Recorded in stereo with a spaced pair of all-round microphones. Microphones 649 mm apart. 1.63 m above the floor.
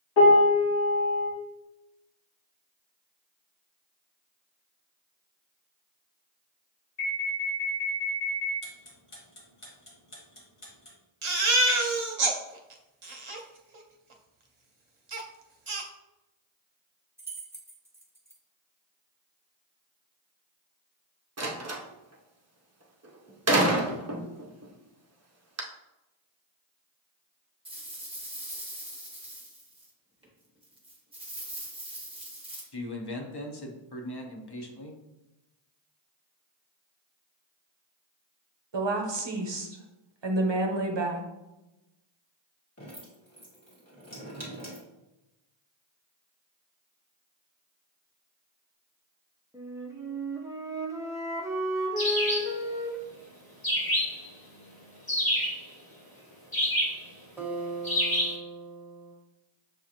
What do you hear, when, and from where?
0.2 s a piano: 65° left (ahead or behind), 1.8 m
7.0 s an alarm: 70° left (ahead or behind), 2 m
8.6 s ticking: 50° left (ahead or behind), 1.2 m
11.2 s a baby crying: 50° right (ahead or behind), 0.7 m
17.2 s keys jangling: 5° right (ahead or behind), 0.7 m
21.4 s a door slam: 25° right (ahead or behind), 0.5 m
27.6 s a rattle: 10° right (ahead or behind), 1.0 m
32.7 s a man speaking: 40° left (ahead or behind), 0.6 m
38.7 s a woman speaking: 45° right (ahead or behind), 0.7 m
42.8 s dripping: 25° left (ahead or behind), 1.5 m
49.5 s a flute: 5° right (ahead or behind), 0.5 m
52.0 s a bird: 35° left (ahead or behind), 1.0 m
57.4 s a guitar: 5° right (ahead or behind), 1.3 m